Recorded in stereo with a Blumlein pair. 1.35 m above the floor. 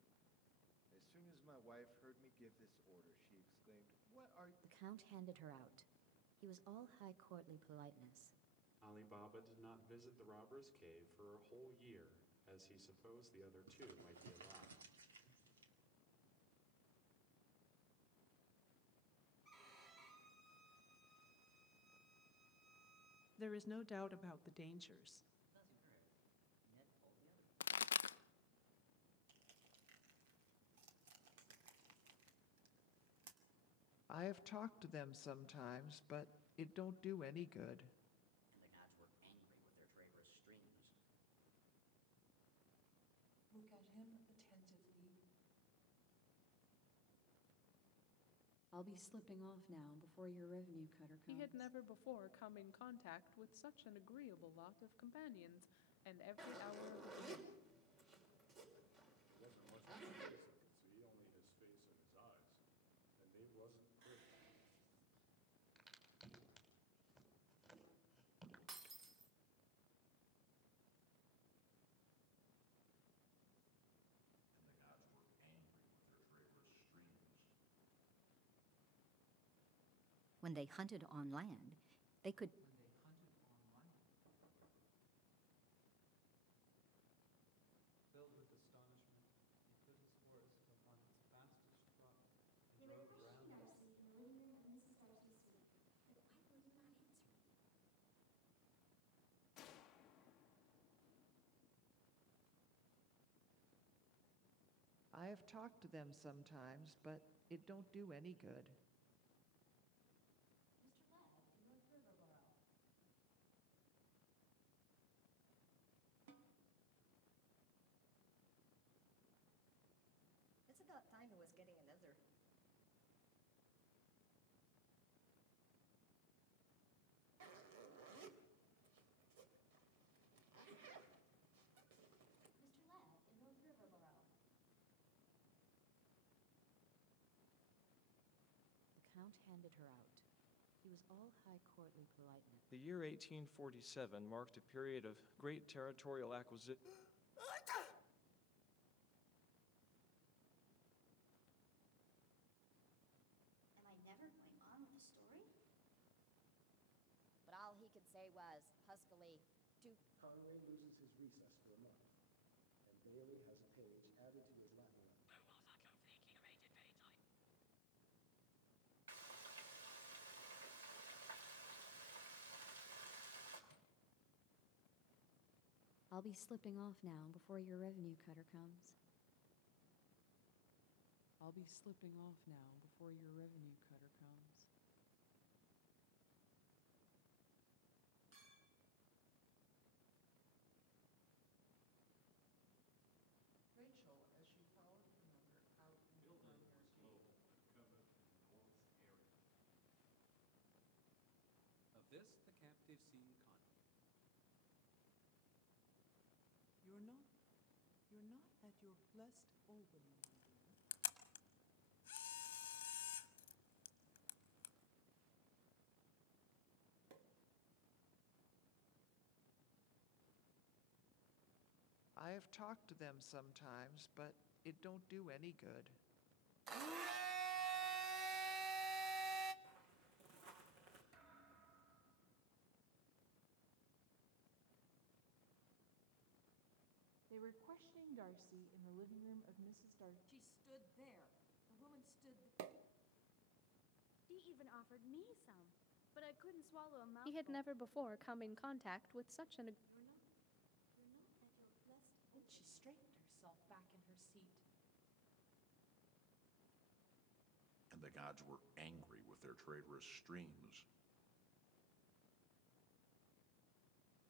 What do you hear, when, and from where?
0.9 s a man speaking: 15° right, 1.9 m
4.6 s a woman speaking: 45° right, 1.2 m
8.8 s a man speaking: 20° right, 4.5 m
13.7 s crumpling: 65° right, 2.5 m
19.4 s a violin: 30° right, 10 m
23.4 s a woman speaking: 5° left, 1.2 m
25.5 s a man speaking: 55° right, 2.5 m
27.6 s a pop: 70° left, 0.6 m
29.3 s crushing: 55° right, 2.5 m
34.1 s a woman speaking: 25° left, 0.8 m
38.5 s a man speaking: 65° right, 3 m
43.5 s a woman speaking: 30° right, 6.5 m
48.7 s a woman speaking: straight ahead, 1.8 m
51.3 s a woman speaking: 50° left, 1.0 m
56.4 s a zipper: 25° right, 5.5 m
59.3 s a man speaking: 55° right, 3.5 m
64.0 s whispering: 45° right, 3 m
65.8 s a crack: 15° right, 6 m
68.7 s breaking glass: 25° right, 2 m
74.5 s a man speaking: 65° right, 8 m
80.4 s a woman speaking: 15° right, 0.6 m
82.6 s a woman speaking: 50° right, 9.5 m
84.2 s knocking: 60° right, 6 m
88.1 s a man speaking: 55° right, 4.5 m
92.8 s a woman speaking: 65° right, 8.5 m
96.3 s a woman speaking: 20° right, 6.5 m
99.6 s a gunshot: 30° left, 1.1 m
105.1 s a woman speaking: 20° right, 0.9 m
110.8 s a woman speaking: 55° right, 9 m
116.3 s a snare drum: 55° right, 2 m
120.7 s a woman speaking: 30° right, 3 m
127.4 s a zipper: 50° right, 3 m
132.6 s a woman speaking: 25° right, 10 m
139.0 s a woman speaking: 55° right, 0.7 m
142.7 s a man speaking: 10° left, 0.8 m
146.8 s a sneeze: 25° left, 1.5 m
153.8 s a woman speaking: 65° right, 4 m
157.5 s a woman speaking: 15° right, 0.8 m
160.2 s a man speaking: 65° right, 2 m
165.3 s whispering: 25° left, 1.8 m
169.1 s frying: 65° right, 3.5 m
173.7 s tapping: 50° right, 5.5 m
176.1 s a woman speaking: 25° left, 0.7 m
181.4 s a woman speaking: 60° left, 0.6 m
188.3 s a clink: 50° right, 9.5 m
193.7 s a woman speaking: 45° right, 9 m
196.2 s a man speaking: 40° right, 9 m
201.9 s a man speaking: 45° right, 1.9 m
206.8 s a woman speaking: 5° right, 1.6 m
210.2 s a camera shutter: 60° left, 1.4 m
217.1 s a pop: 50° right, 2.5 m
222.2 s a woman speaking: 40° left, 0.6 m
226.7 s a blender: 25° right, 1.4 m
229.6 s footsteps: 45° right, 4.5 m
231.1 s a thud: 35° right, 6.5 m
237.3 s a woman speaking: 55° right, 0.9 m
240.3 s a woman speaking: 5° left, 3 m
242.6 s a pop: 45° right, 1.0 m
244.3 s a woman speaking: 40° left, 0.7 m
247.2 s a woman speaking: straight ahead, 0.5 m
249.9 s a woman speaking: 65° right, 2.5 m
252.3 s a woman speaking: 30° right, 3 m
257.9 s a man speaking: 20° right, 1.5 m